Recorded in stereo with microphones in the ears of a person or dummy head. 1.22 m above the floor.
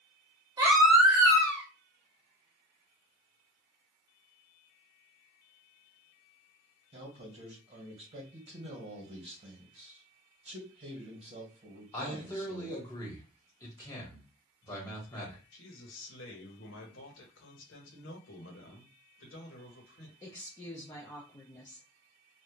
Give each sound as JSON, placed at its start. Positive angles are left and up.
{"t": 0.6, "sound": "a baby crying", "side_deg": -20, "distance_m": 1.1}
{"t": 6.9, "sound": "a man speaking", "side_deg": -35, "distance_m": 1.9}
{"t": 11.9, "sound": "a man speaking", "side_deg": 20, "distance_m": 1.7}
{"t": 15.5, "sound": "a man speaking", "side_deg": 70, "distance_m": 1.2}
{"t": 20.2, "sound": "a woman speaking", "side_deg": 15, "distance_m": 0.6}